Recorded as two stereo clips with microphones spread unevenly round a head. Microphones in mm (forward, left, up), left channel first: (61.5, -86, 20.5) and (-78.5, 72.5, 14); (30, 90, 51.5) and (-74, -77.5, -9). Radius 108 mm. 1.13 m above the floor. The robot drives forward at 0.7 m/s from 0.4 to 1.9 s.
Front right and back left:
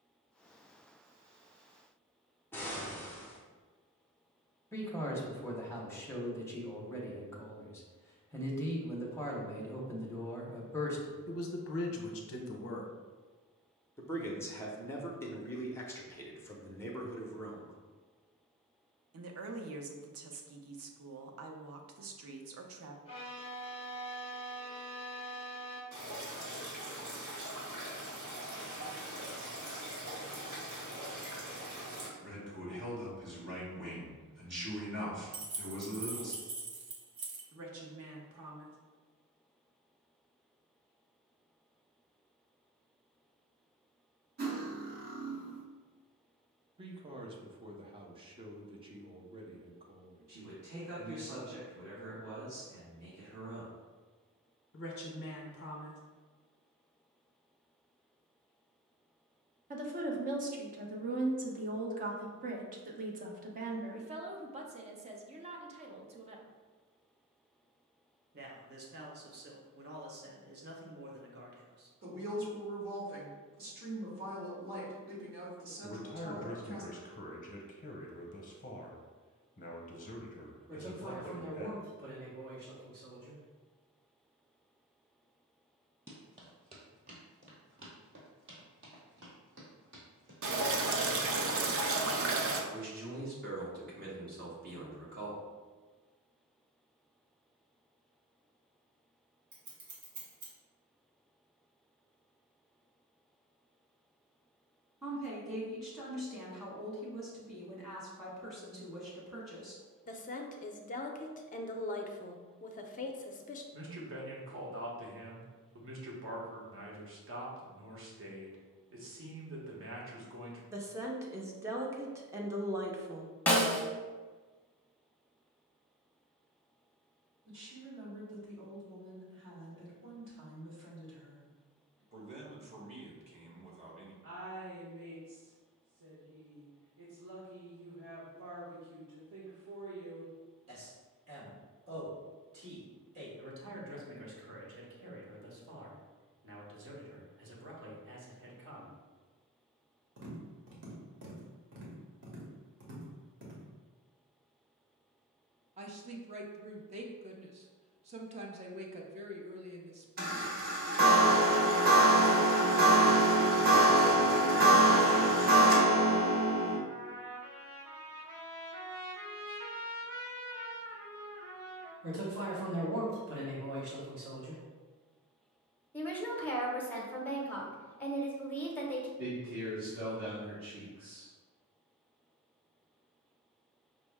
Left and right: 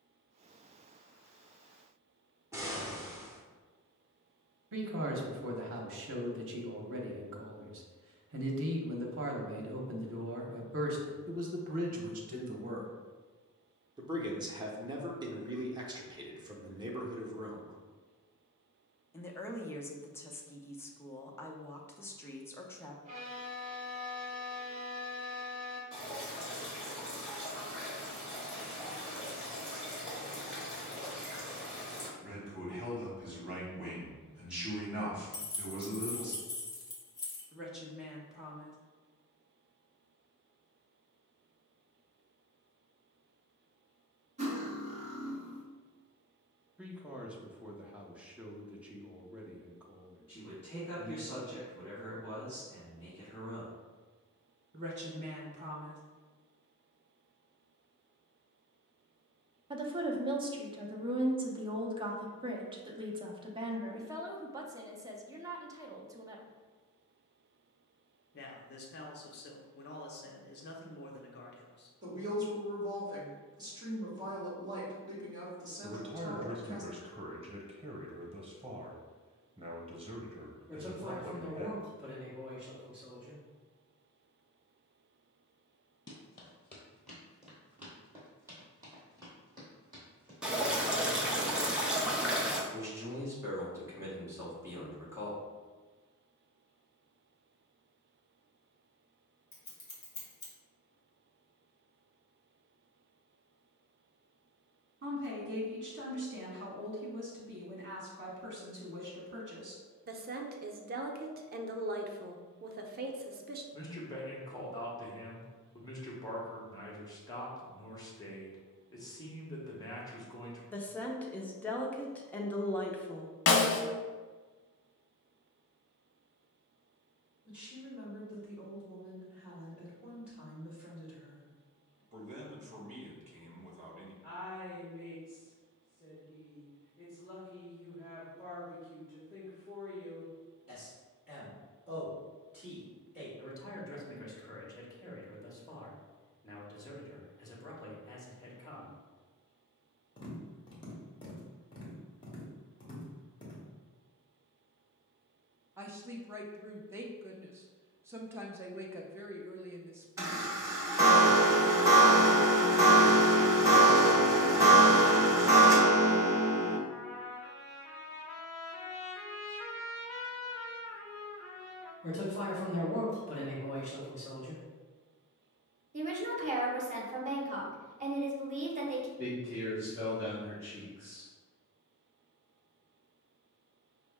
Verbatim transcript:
Three cars before the house showed that she already had callers, and indeed when the parlour-maid opened the door, a burst... It was the bridge which did the work. The brigands have never been really extricated from the neighborhood of Rome. In the early years of the Tuskegee School, I walked the streets or traveled... Redwood held up his right wing, and sure enough, there was a little... The wretched man promised. Three cars before the house showed that she already had called. She would take up your subject, whatever it was, and make it her own. The wretched man promised. At the foot of Mill Street are the ruins of the old Gothic bridge that leads up to Banbury. The fellow who butts in and says you're not entitled to a medal. Now, this palace of silk, when all is said, is nothing more than a guardhouse. The wheels were revolving, a stream of violet light leaping out of the central tower. The retired dressenger's courage had carried her thus far. Now it deserted her. It's a flight from the warmth, put in a boyish looking soldier. Which Julius Beryl to commit himself beyond recall. Pompey gave each to understand how old he was to be when asked by persons who wished to purchase. The scent is delicate and delightful, with a faint suspicion. Mister Benyon called out to him, but Mister Barker neither stopped nor stayed. It seemed that the match was going to... The scent is delicate and delightful. And she remembered that the old woman had at one time befriended her. For them and for me it came without any... Aye, mates, said he. It's lucky you have barbecue to think for you. S M O T A. The retired dressmaker's courage had carried her thus far. Now it deserted her as abruptly as it had come. I sleep right through, thank goodness. Sometimes I wake up very early in this... Or took fire from their warmth, put in a boyish-looking soldier. The original pair were sent from Bangkok, and it is believed that they... Big tears fell down her cheeks.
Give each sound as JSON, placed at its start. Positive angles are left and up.
{"t": 2.5, "sound": "an explosion", "azimuth_deg": -125, "distance_m": 0.7}
{"t": 4.7, "sound": "a man speaking", "azimuth_deg": -130, "distance_m": 0.8}
{"t": 11.3, "sound": "a man speaking", "azimuth_deg": -75, "distance_m": 0.7}
{"t": 14.0, "sound": "a man speaking", "azimuth_deg": -120, "distance_m": 0.7}
{"t": 19.1, "sound": "a woman speaking", "azimuth_deg": 140, "distance_m": 0.6}
{"t": 23.1, "sound": "a violin", "azimuth_deg": -105, "distance_m": 0.8}
{"t": 25.9, "sound": "dripping", "azimuth_deg": 150, "distance_m": 1.6}
{"t": 32.2, "sound": "a man speaking", "azimuth_deg": 160, "distance_m": 1.6}
{"t": 35.3, "sound": "keys jangling", "azimuth_deg": 125, "distance_m": 0.8}
{"t": 37.5, "sound": "a woman speaking", "azimuth_deg": 155, "distance_m": 0.9}
{"t": 44.4, "sound": "cutlery clinking", "azimuth_deg": 180, "distance_m": 1.1}
{"t": 46.8, "sound": "a man speaking", "azimuth_deg": 180, "distance_m": 0.6}
{"t": 50.3, "sound": "a man speaking", "azimuth_deg": 140, "distance_m": 1.7}
{"t": 54.7, "sound": "a woman speaking", "azimuth_deg": -75, "distance_m": 0.7}
{"t": 59.7, "sound": "a woman speaking", "azimuth_deg": 180, "distance_m": 0.7}
{"t": 64.0, "sound": "a woman speaking", "azimuth_deg": -175, "distance_m": 0.7}
{"t": 68.3, "sound": "a man speaking", "azimuth_deg": 100, "distance_m": 0.9}
{"t": 72.0, "sound": "a woman speaking", "azimuth_deg": 175, "distance_m": 1.8}
{"t": 75.8, "sound": "a man speaking", "azimuth_deg": -90, "distance_m": 0.9}
{"t": 80.7, "sound": "a man speaking", "azimuth_deg": 165, "distance_m": 1.3}
{"t": 86.1, "sound": "running footsteps", "azimuth_deg": 60, "distance_m": 1.3}
{"t": 90.4, "sound": "dripping", "azimuth_deg": 145, "distance_m": 0.5}
{"t": 92.7, "sound": "a man speaking", "azimuth_deg": 170, "distance_m": 1.5}
{"t": 99.5, "sound": "scissors", "azimuth_deg": 135, "distance_m": 1.7}
{"t": 105.0, "sound": "a woman speaking", "azimuth_deg": -150, "distance_m": 1.2}
{"t": 110.1, "sound": "a woman speaking", "azimuth_deg": -100, "distance_m": 0.5}
{"t": 113.7, "sound": "a man speaking", "azimuth_deg": 135, "distance_m": 1.0}
{"t": 120.7, "sound": "a woman speaking", "azimuth_deg": 175, "distance_m": 0.5}
{"t": 123.5, "sound": "a snare drum", "azimuth_deg": 35, "distance_m": 0.6}
{"t": 127.5, "sound": "a woman speaking", "azimuth_deg": 160, "distance_m": 2.0}
{"t": 132.1, "sound": "a man speaking", "azimuth_deg": -170, "distance_m": 1.2}
{"t": 134.2, "sound": "a woman speaking", "azimuth_deg": 135, "distance_m": 1.1}
{"t": 140.7, "sound": "a man speaking", "azimuth_deg": 155, "distance_m": 1.6}
{"t": 143.4, "sound": "a man speaking", "azimuth_deg": 140, "distance_m": 1.2}
{"t": 150.2, "sound": "tapping", "azimuth_deg": 130, "distance_m": 1.2}
{"t": 155.8, "sound": "a woman speaking", "azimuth_deg": 180, "distance_m": 0.5}
{"t": 160.2, "sound": "a chime", "azimuth_deg": 150, "distance_m": 0.9}
{"t": 166.9, "sound": "a trumpet", "azimuth_deg": 140, "distance_m": 1.2}
{"t": 172.0, "sound": "a man speaking", "azimuth_deg": 120, "distance_m": 1.2}
{"t": 175.9, "sound": "a woman speaking", "azimuth_deg": -130, "distance_m": 0.9}
{"t": 179.2, "sound": "a man speaking", "azimuth_deg": 170, "distance_m": 1.2}